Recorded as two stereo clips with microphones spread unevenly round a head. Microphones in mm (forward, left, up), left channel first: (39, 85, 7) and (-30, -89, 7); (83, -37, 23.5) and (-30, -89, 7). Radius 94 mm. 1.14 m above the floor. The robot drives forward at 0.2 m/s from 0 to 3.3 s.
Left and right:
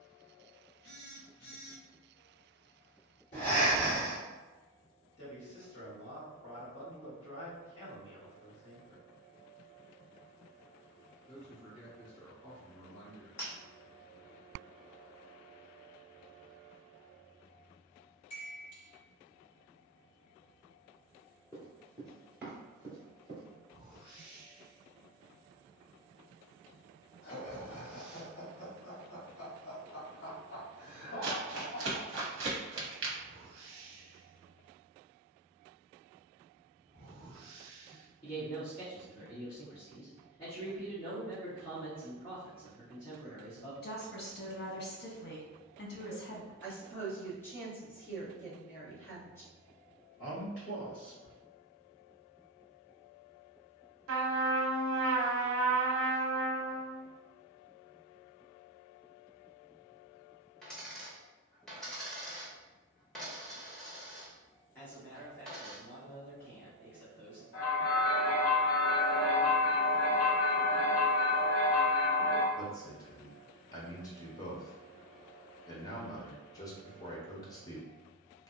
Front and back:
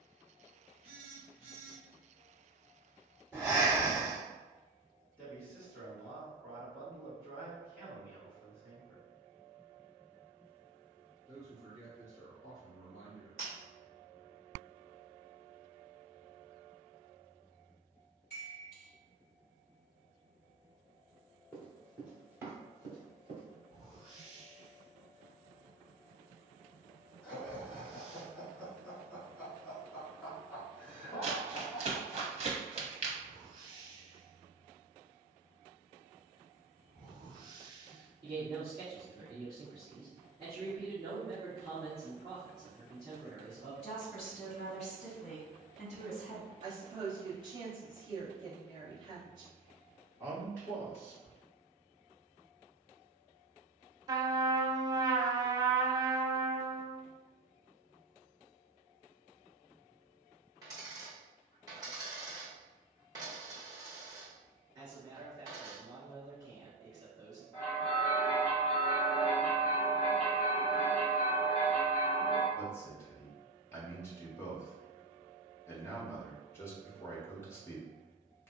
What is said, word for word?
Debbie's sister-in-law brought a bundle of dried chamomile for Sanford. Those who forget this are often reminded of it. He gave no sketches of her idiosyncrasies, and she repeated no remembered comments and prophets of her contemporaries about... Jasper stood rather stiffly and drew his head. I suppose you'd chances here of getting married, hadn't you? Unclasp. As a matter of fact, there's not another can, except those... Let's sit. I mean, I mean to do both. And now, Mother, just before I go to sleep,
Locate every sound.
0.8 s a phone buzzing: 85° left, 1.8 m; by 1.8 s 95° left, 1.8 m
3.3 s breathing: 120° left, 1.9 m
5.2 s a man speaking: 105° left, 1.7 m
11.3 s a man speaking: 105° left, 1.8 m
13.4 s breaking glass: 145° left, 1.0 m
18.3 s a chime: 80° left, 1.4 m
21.5 s running footsteps: 30° left, 1.1 m; by 23.5 s 150° right, 1.3 m
23.7 s a whoosh: 85° left, 1.8 m
27.2 s laughter: 105° left, 1.8 m
31.2 s crumpling: 135° right, 0.9 m
33.2 s a whoosh: 170° right, 1.1 m
38.2 s a man speaking: 135° left, 1.2 m
43.8 s a woman speaking: 65° left, 0.8 m
46.6 s a woman speaking: 145° left, 0.9 m
50.2 s a man speaking: 105° left, 1.5 m
54.1 s a trumpet: 95° right, 0.6 m
60.6 s a dropped coin: 155° left, 0.9 m
64.8 s a man speaking: 150° left, 1.2 m
67.5 s a bell: 95° left, 1.4 m
72.6 s a man speaking: 80° left, 0.6 m